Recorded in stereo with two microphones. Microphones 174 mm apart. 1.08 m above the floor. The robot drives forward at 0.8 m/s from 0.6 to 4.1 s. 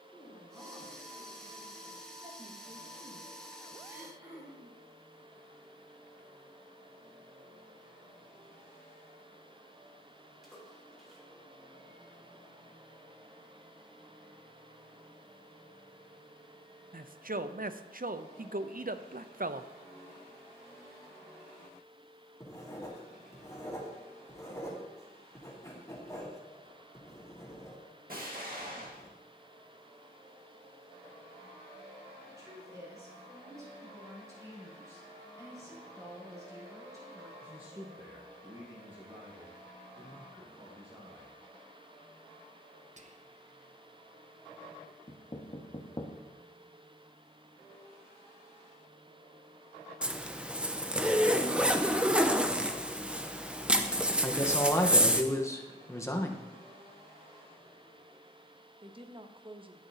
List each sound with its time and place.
0.1 s a woman speaking: 15° right (ahead or behind), 3.5 m; by 3.4 s 35° right (ahead or behind), 1.3 m
3.9 s throat clearing: 20° right (ahead or behind), 4.5 m; by 4.8 s 25° right (ahead or behind), 4 m
10.4 s a splash: centre (ahead or behind), 4 m
16.9 s a man speaking: 55° right (ahead or behind), 0.5 m
22.4 s writing: 20° left (ahead or behind), 2.5 m
28.1 s an explosion: 55° right (ahead or behind), 1.7 m
32.3 s a woman speaking: 20° right (ahead or behind), 6 m
37.4 s a man speaking: 30° right (ahead or behind), 1.3 m
43.0 s whispering: 45° right (ahead or behind), 0.8 m
45.1 s knocking: 30° left (ahead or behind), 0.7 m
50.0 s a zipper: 5° right (ahead or behind), 0.6 m
54.2 s a woman speaking: 15° left (ahead or behind), 0.9 m
58.8 s a woman speaking: 30° right (ahead or behind), 0.9 m